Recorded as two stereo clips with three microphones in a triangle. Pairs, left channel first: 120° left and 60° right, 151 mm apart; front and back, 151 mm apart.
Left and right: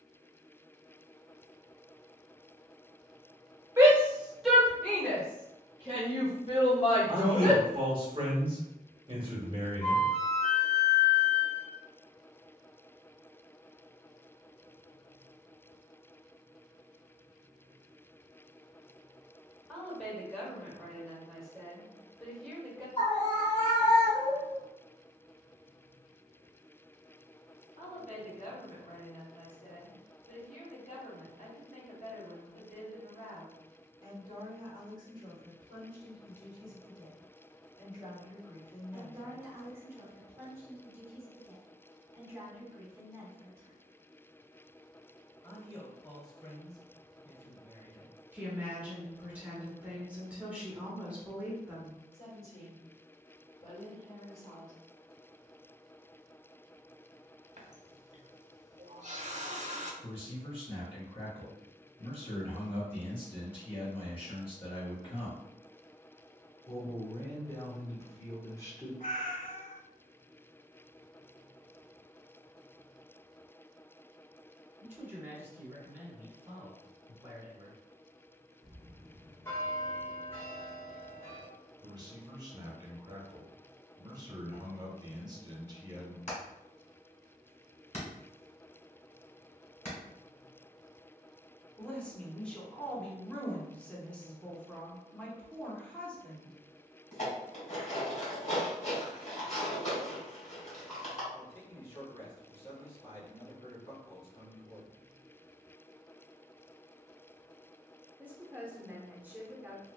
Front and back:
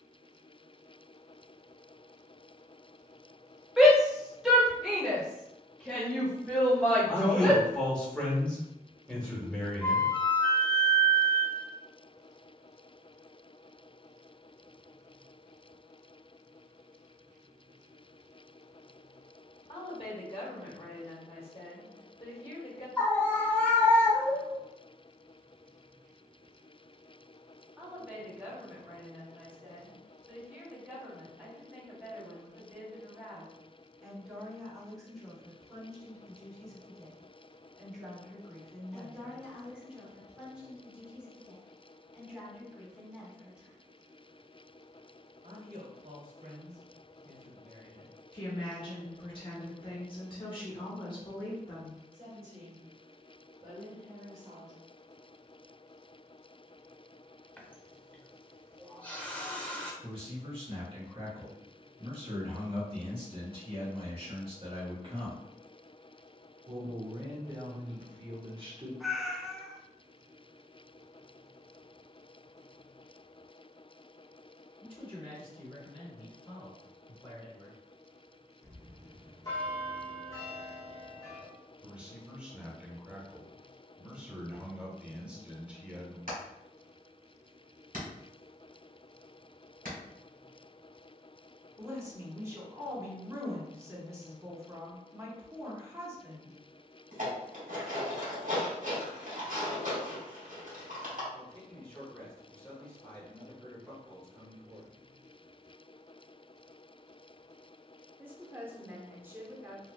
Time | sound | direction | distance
3.8 | a shout | 100° right | 1.0 m
7.1 | a man speaking | 80° right | 0.9 m
9.8 | a flute | 80° left | 0.7 m
19.7 | a woman speaking | 35° left | 1.4 m
23.0 | a scream | 75° left | 1.4 m
27.8 | a woman speaking | 100° left | 1.9 m
34.0 | a woman speaking | 85° left | 1.6 m
38.9 | a woman speaking | 110° right | 1.3 m
45.4 | a man speaking | 175° left | 1.5 m
48.3 | a woman speaking | 15° left | 0.9 m
52.1 | a woman speaking | 120° left | 1.6 m
57.6 | a running tap | 80° right | 0.7 m
60.0 | a man speaking | 150° left | 1.5 m
66.7 | a man speaking | 170° left | 1.1 m
69.0 | a cat meowing | 90° left | 0.7 m
74.8 | a man speaking | 5° left | 1.5 m
78.6 | a bell | 55° left | 1.0 m
81.8 | a man speaking | 105° right | 0.8 m
86.3 | hammering | 160° left | 1.9 m
91.8 | a woman speaking | 175° right | 0.9 m
97.1 | dishes clattering | 155° left | 2.0 m
101.3 | a man speaking | 75° left | 1.1 m
108.2 | a woman speaking | 125° right | 0.7 m